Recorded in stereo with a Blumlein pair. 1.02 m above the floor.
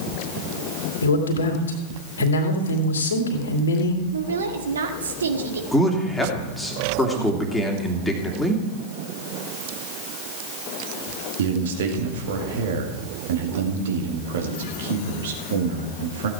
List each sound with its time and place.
1.0 s a man speaking: 70° left, 2.5 m
4.1 s a woman speaking: 70° right, 1.9 m
5.7 s a man speaking: 5° left, 2.5 m
11.4 s a man speaking: 60° right, 2 m